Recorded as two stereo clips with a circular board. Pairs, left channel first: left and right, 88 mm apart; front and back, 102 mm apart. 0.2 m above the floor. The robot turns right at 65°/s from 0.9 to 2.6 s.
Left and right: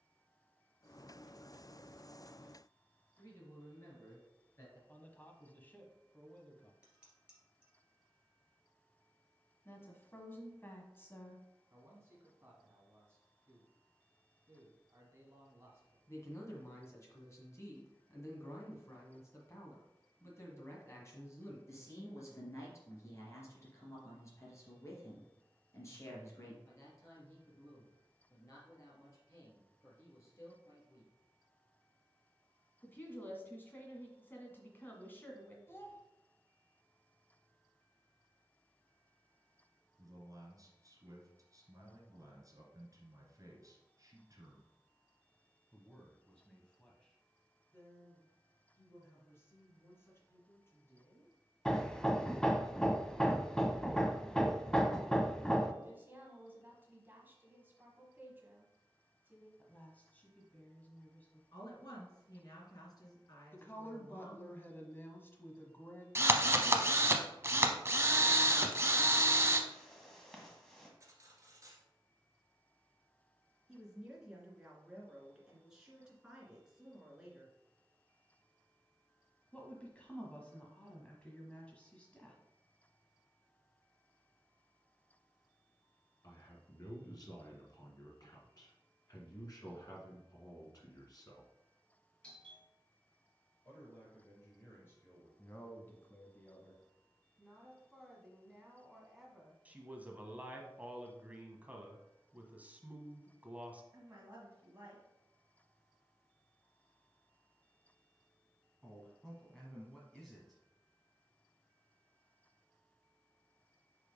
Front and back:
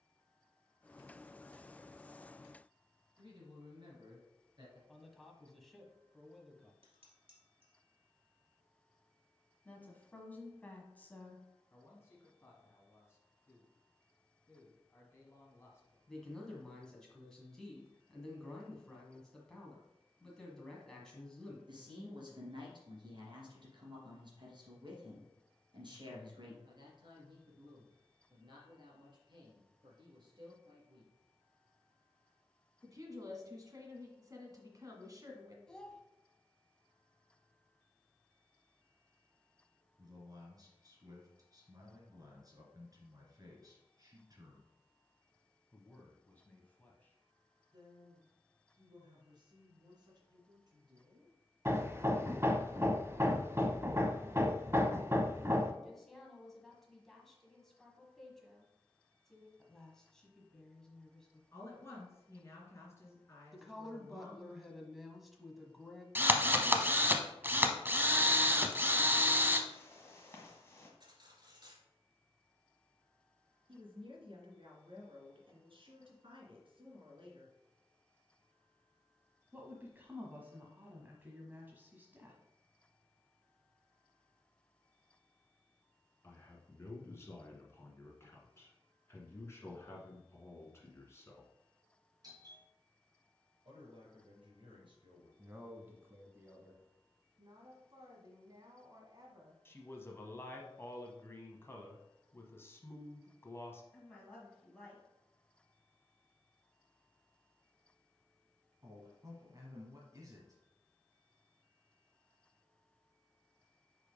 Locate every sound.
3.2 s a man speaking: 145° left, 3.5 m
4.9 s a man speaking: 90° left, 1.0 m
6.8 s dishes clattering: 165° right, 2.5 m
9.7 s a woman speaking: 55° left, 1.4 m
11.7 s a man speaking: 50° right, 1.6 m
16.1 s a man speaking: 80° left, 1.6 m
21.7 s a man speaking: 140° left, 3 m
26.6 s a man speaking: 140° left, 3 m
32.8 s a woman speaking: 145° left, 1.6 m
35.7 s a child speaking: 75° left, 1.2 m
40.0 s a man speaking: 135° right, 2 m
45.7 s a man speaking: 35° left, 1.0 m
47.7 s a woman speaking: 145° left, 2.5 m
51.6 s hammering: 160° left, 0.6 m
55.8 s a woman speaking: 80° right, 1.5 m
59.6 s a woman speaking: 70° left, 1.0 m
61.5 s a woman speaking: 60° left, 2.5 m
63.5 s a woman speaking: 90° left, 1.1 m
66.2 s a drill: 125° right, 0.7 m
69.7 s a whoosh: 10° left, 1.5 m
71.0 s cutlery clinking: 140° right, 1.5 m
73.7 s a woman speaking: 170° right, 2.5 m
79.5 s a woman speaking: 140° left, 1.3 m
86.2 s a man speaking: 60° left, 1.8 m
92.2 s a doorbell: 160° left, 2.5 m
93.7 s a man speaking: 150° left, 3.5 m
95.4 s a man speaking: 130° left, 1.1 m
97.4 s a woman speaking: 175° right, 1.7 m
99.7 s a man speaking: 35° right, 1.1 m
103.9 s a woman speaking: 70° right, 1.6 m
108.8 s a man speaking: 170° left, 1.3 m